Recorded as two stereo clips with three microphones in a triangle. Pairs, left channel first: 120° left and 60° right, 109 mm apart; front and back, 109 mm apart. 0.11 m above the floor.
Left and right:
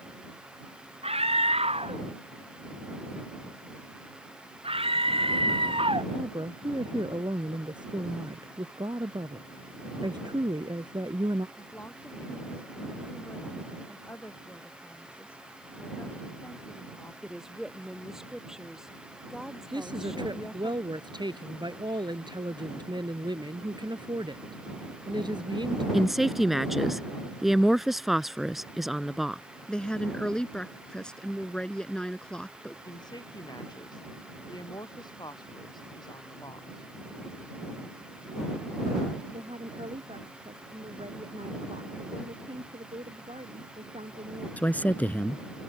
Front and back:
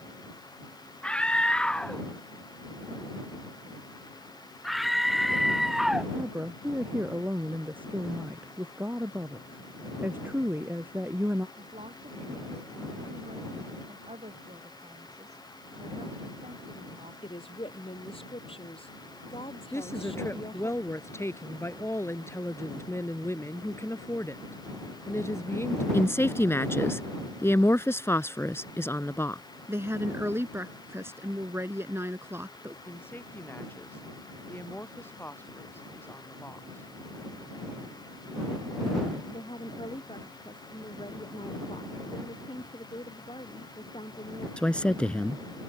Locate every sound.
1.0 s a scream: 80° right; by 6.0 s 95° right
6.1 s a woman speaking: 105° right
11.6 s a woman speaking: 170° right
17.2 s a woman speaking: 25° left
19.7 s a woman speaking: 55° right
25.9 s a woman speaking: 25° left
29.7 s a woman speaking: 170° right
32.9 s a woman speaking: 70° left
39.3 s a woman speaking: 40° right
44.6 s a man speaking: 65° left